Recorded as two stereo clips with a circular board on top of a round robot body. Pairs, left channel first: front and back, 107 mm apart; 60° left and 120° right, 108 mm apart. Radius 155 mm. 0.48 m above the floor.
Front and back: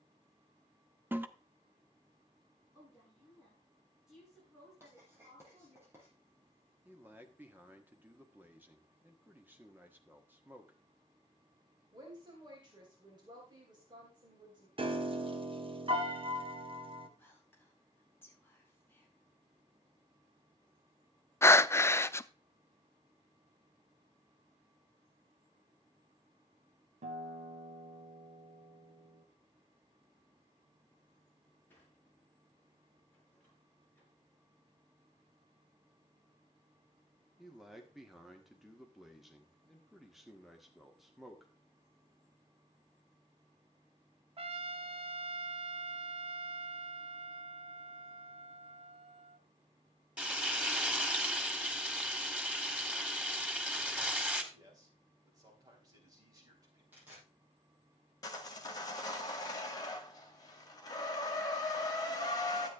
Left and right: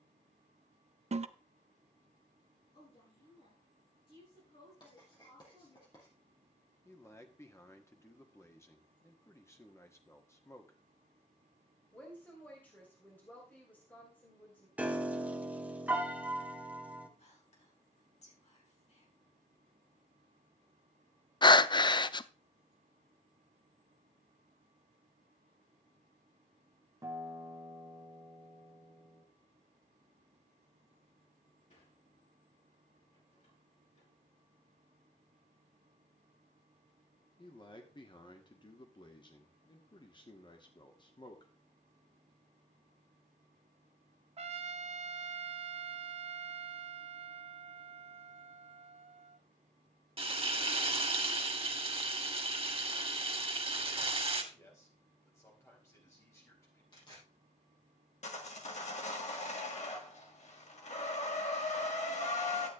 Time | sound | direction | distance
1.1 | a toilet flushing | 110° right | 0.7 m
2.7 | a woman speaking | 90° left | 6.5 m
4.8 | writing | 110° left | 4 m
6.8 | a man speaking | 115° left | 1.7 m
11.9 | a woman speaking | 135° left | 3.5 m
14.8 | a piano | 165° left | 1.5 m
17.2 | whispering | 70° left | 3 m
21.4 | breathing | 55° left | 0.6 m
27.0 | a guitar | 175° left | 1.1 m
31.7 | a sliding door | 70° left | 4.5 m
37.4 | a man speaking | 90° left | 1.7 m
44.4 | a trumpet | 145° right | 0.5 m
50.2 | frying | 100° right | 2 m
54.5 | a man speaking | 125° left | 4 m
56.9 | tearing paper | 105° left | 7.5 m
58.2 | sawing | 55° left | 1.9 m